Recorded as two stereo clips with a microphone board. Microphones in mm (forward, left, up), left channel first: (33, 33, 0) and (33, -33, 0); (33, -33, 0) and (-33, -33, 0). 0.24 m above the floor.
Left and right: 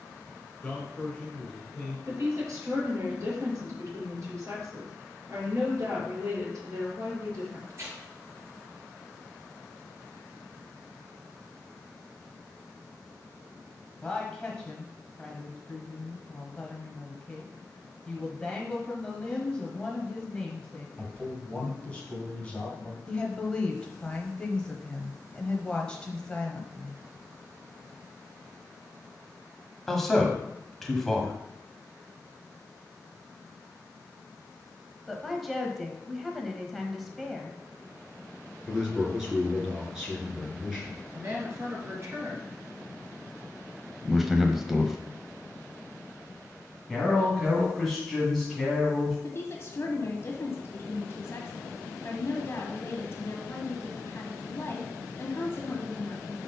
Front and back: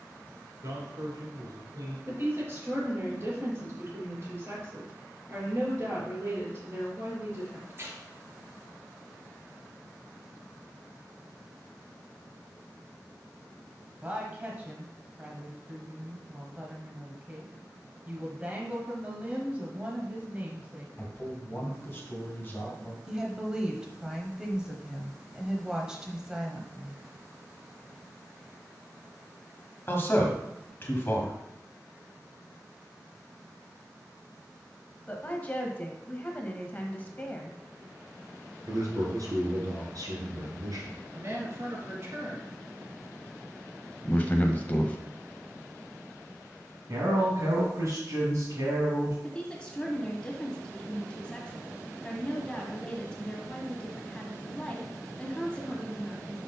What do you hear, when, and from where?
0.6 s a man speaking: 170° left, 3 m
2.1 s a woman speaking: 135° right, 4 m
7.7 s tearing paper: 135° right, 3.5 m
14.0 s a woman speaking: 150° left, 1.1 m
21.0 s a man speaking: 30° left, 1.9 m
23.1 s a woman speaking: 130° left, 1.0 m
29.9 s a man speaking: 5° left, 1.5 m
35.1 s a woman speaking: 5° right, 1.2 m
38.7 s a man speaking: 175° right, 3.5 m
41.1 s a woman speaking: 135° right, 3 m
44.0 s a man speaking: 10° right, 1.0 m
46.9 s a man speaking: 175° left, 2.5 m
49.2 s a woman speaking: 70° left, 1.8 m